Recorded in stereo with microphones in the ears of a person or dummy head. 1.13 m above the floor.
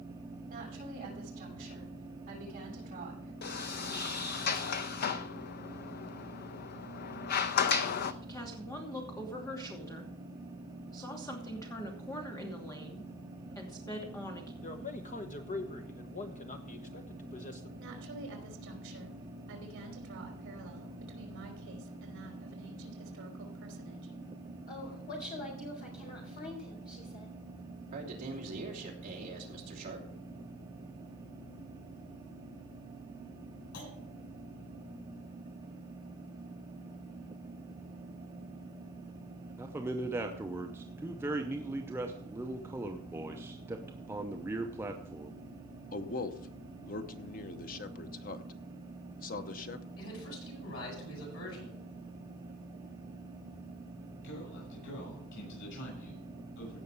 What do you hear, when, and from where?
0.5 s a woman speaking: 40° right (ahead or behind), 7 m
3.4 s a sliding door: 55° left (ahead or behind), 0.6 m
8.2 s a woman speaking: 20° left (ahead or behind), 2.5 m
14.6 s a man speaking: 40° left (ahead or behind), 1.2 m
17.8 s a woman speaking: 65° right (ahead or behind), 3 m
24.7 s a woman speaking: 50° left (ahead or behind), 4 m
27.9 s a man speaking: 40° right (ahead or behind), 3 m
33.7 s a clunk: 70° left (ahead or behind), 8 m
39.6 s a man speaking: 10° right (ahead or behind), 0.7 m
45.9 s a man speaking: 50° left (ahead or behind), 0.8 m
50.0 s a man speaking: 85° left, 9 m
54.2 s a man speaking: 70° left (ahead or behind), 7 m